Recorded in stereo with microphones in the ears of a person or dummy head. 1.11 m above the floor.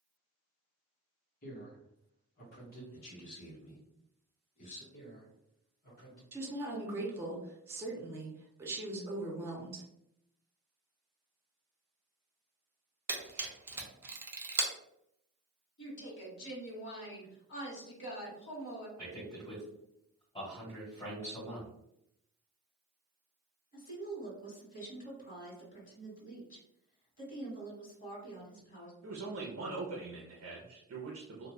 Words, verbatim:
She was not ungrateful, certainly, but she was overwhelmed. You take a genuine, honest-to-God, homo... I think that with a hundred francs a month. A single look was sufficient to apprise the pretended leech that the invalid was far beyond his powers. There was only one opening in the hedge through which the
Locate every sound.
1.4 s a man speaking: 45° left (ahead or behind), 0.9 m
2.9 s a man speaking: 50° left (ahead or behind), 1.4 m
4.9 s a man speaking: 45° left (ahead or behind), 1.0 m
6.3 s a woman speaking: 10° right (ahead or behind), 0.7 m
13.1 s a camera shutter: 10° right (ahead or behind), 0.6 m
15.8 s a woman speaking: 65° left (ahead or behind), 1.2 m
19.0 s a man speaking: 20° left (ahead or behind), 1.6 m
23.7 s a woman speaking: 45° left (ahead or behind), 1.6 m
29.0 s a man speaking: 70° right (ahead or behind), 0.6 m